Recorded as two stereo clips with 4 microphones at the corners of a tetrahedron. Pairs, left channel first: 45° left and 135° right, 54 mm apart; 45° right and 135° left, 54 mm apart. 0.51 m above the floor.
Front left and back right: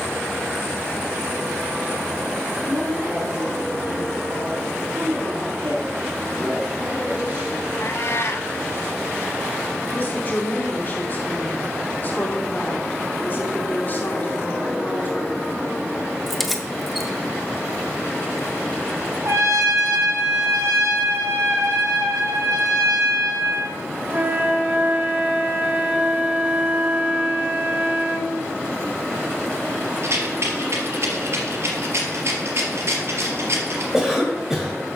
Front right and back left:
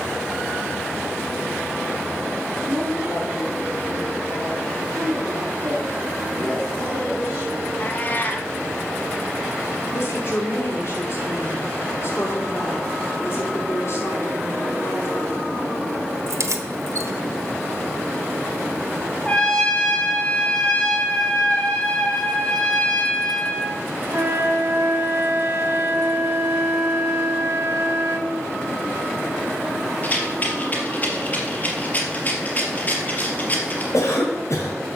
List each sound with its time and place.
2.7 s a woman speaking: 170° right, 4.5 m
7.8 s a cat meowing: 10° left, 1.4 m
9.9 s a woman speaking: 10° right, 5 m
16.3 s keys jangling: 135° left, 1.2 m
19.2 s a trumpet: 115° right, 3 m
24.1 s a flute: 175° left, 2.5 m
30.0 s a rattle: 105° right, 3.5 m
33.9 s a cough: 50° right, 2 m